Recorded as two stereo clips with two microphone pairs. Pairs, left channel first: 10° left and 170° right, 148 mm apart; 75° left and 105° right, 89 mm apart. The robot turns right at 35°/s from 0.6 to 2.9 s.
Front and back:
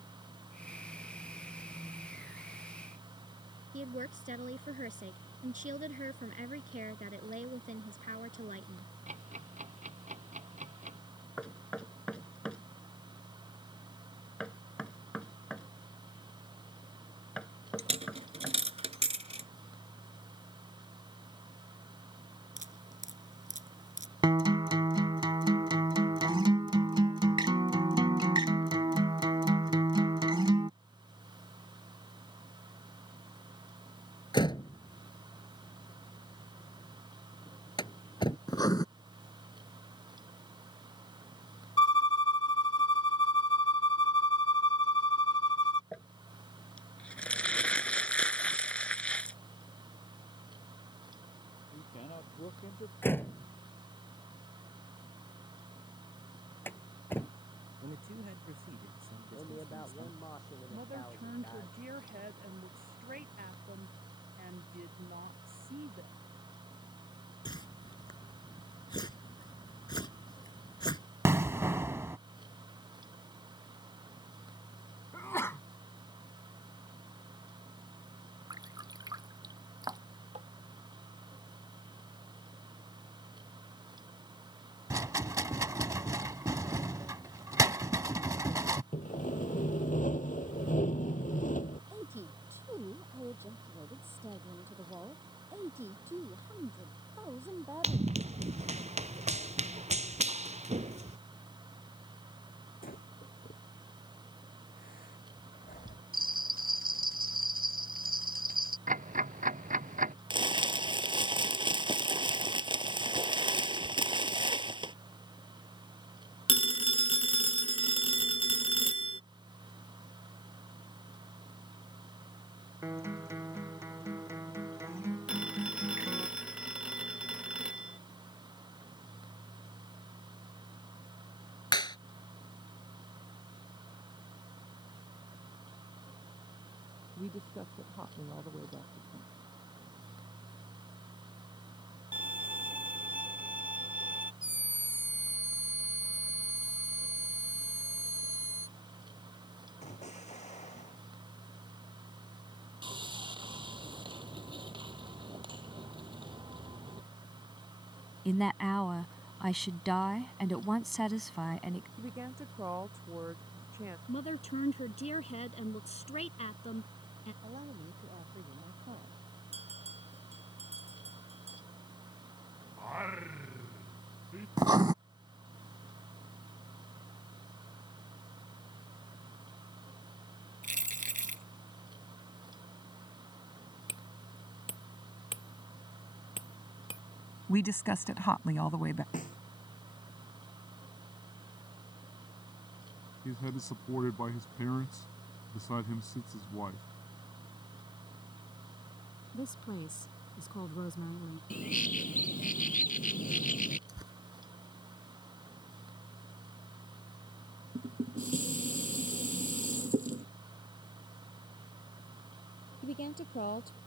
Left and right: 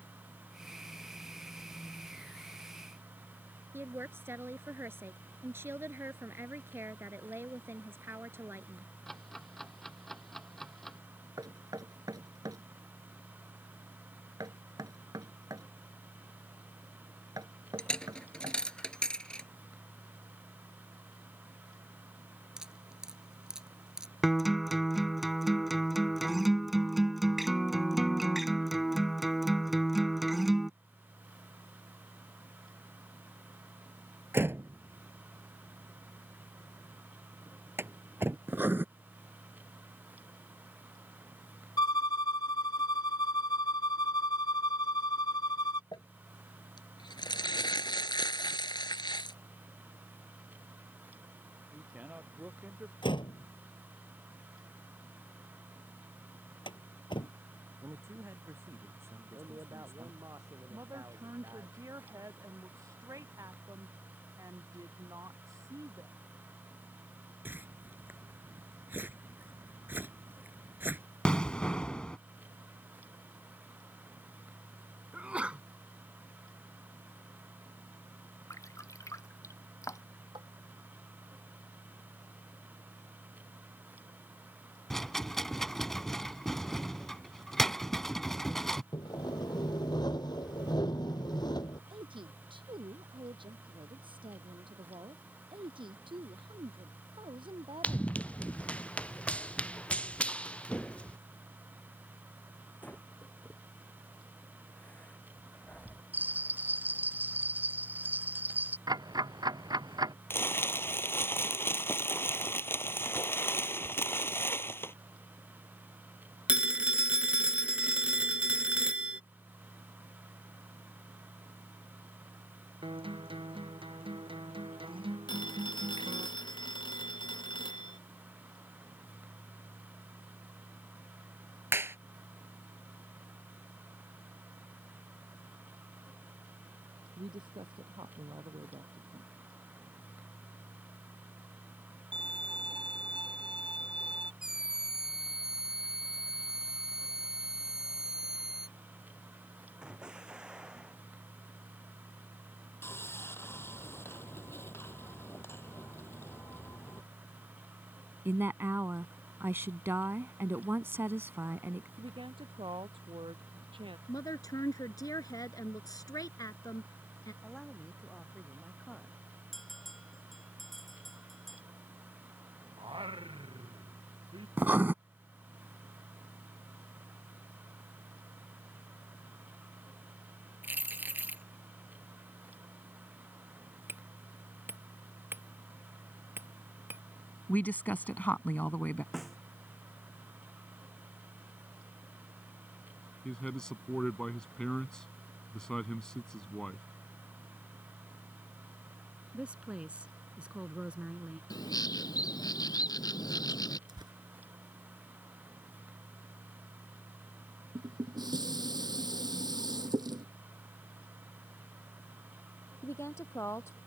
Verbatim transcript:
He had worked steadily for her sake, and shielded her from every care that it lay within his power to lighten. Look into when the two had proceeded some distance, only about one marshal in a thousand. Mother turned her deer head and looked straight at them and did not see them. Ejaculated, staggering to the wall. Eighty-two hundred thousand battles. We discussed it hotly all the way back to camp. In that hour, I should die and at once satisfy and he began to crawl toward Champ. Mother turned her dear head and looked straight at them and allowed me to offer you my card. We discussed it hotly all the way back. His head is supported by his parents. Beside him sits his wife. This place is called Rosemary Lane. He began to crawl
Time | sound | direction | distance
3.7 | a woman speaking | 165° right | ?
9.1 | ticking | 160° left | ?
11.4 | knocking | 70° right | ?
17.8 | a dropped coin | 155° left | ?
22.6 | dripping | 175° left | ?
24.2 | a guitar | 170° left | ?
34.3 | a door slam | 45° right | ?
38.5 | writing | 45° right | ?
41.8 | a violin | 65° left | ?
45.9 | crumpling | 95° left | ?
51.7 | a man speaking | 30° right | ?
53.0 | a door slam | 90° left | ?
57.8 | a man speaking | 165° right | ?
59.3 | a man speaking | 55° right | ?
60.7 | a woman speaking | 155° right | ?
67.5 | a whoosh | 45° right | ?
71.2 | an explosion | 145° left | ?
75.1 | a sneeze | 45° right | ?
78.5 | dripping | 130° left | ?
80.3 | tapping | 130° right | ?
84.9 | a rattle | 160° left | ?
88.9 | sawing | 40° left | ?
91.9 | a woman speaking | 95° right | ?
97.8 | running footsteps | 150° left | ?
102.8 | breathing | straight ahead | ?
106.1 | a bell | 175° right | ?
108.9 | ticking | 145° right | ?
110.3 | crumpling | 140° left | ?
116.5 | a phone ringing | 30° right | ?
122.8 | a guitar | 95° right | ?
125.3 | a phone ringing | 110° left | ?
131.7 | a clap | 45° right | ?
137.2 | a woman speaking | 85° right | ?
142.1 | a violin | 90° right | ?
144.4 | a scream | 20° right | ?
149.8 | an explosion | 25° right | ?
152.8 | sawing | 135° left | ?
158.2 | a woman speaking | 75° right | ?
162.0 | a woman speaking | 95° right | ?
164.1 | a woman speaking | 40° left | ?
167.4 | a woman speaking | 160° left | ?
169.5 | a bell | 160° left | ?
172.8 | singing | 90° right | ?
174.6 | writing | 140° right | ?
180.6 | keys jangling | 170° right | ?
183.9 | hammering | 40° right | ?
187.5 | a woman speaking | 55° left | ?
189.1 | a snare drum | 15° right | ?
193.2 | a man speaking | 5° left | ?
199.3 | a woman speaking | 35° right | ?
201.5 | a bird | 35° left | ?
203.9 | tearing paper | 110° right | ?
207.8 | dishes clattering | 140° right | ?
212.8 | a woman speaking | 15° left | ?